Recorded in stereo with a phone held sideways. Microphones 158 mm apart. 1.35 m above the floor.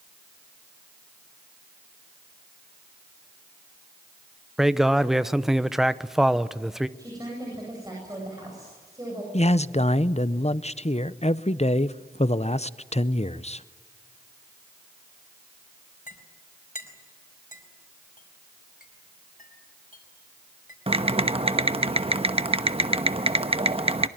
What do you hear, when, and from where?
4.6 s a man speaking: centre (ahead or behind), 0.9 m
7.0 s a woman speaking: 20° right (ahead or behind), 8.5 m
9.3 s a man speaking: 45° left (ahead or behind), 0.6 m
16.1 s a clink: 60° left (ahead or behind), 4.5 m
20.9 s typing on a keyboard: 35° right (ahead or behind), 1.0 m